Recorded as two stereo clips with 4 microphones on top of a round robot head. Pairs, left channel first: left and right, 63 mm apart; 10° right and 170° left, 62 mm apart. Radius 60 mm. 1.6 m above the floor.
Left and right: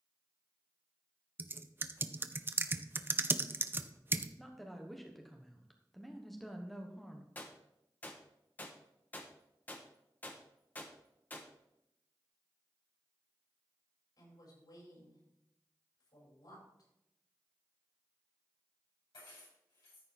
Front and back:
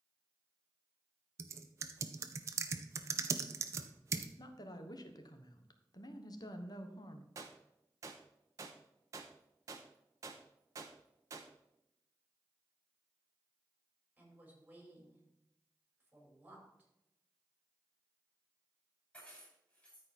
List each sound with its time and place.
1.4 s typing on a keyboard: 145° right, 0.7 m
4.4 s a woman speaking: 5° left, 1.2 m
7.3 s a gunshot: 145° left, 0.8 m
14.2 s a woman speaking: 105° left, 5 m
19.1 s keys jangling: 60° left, 5.5 m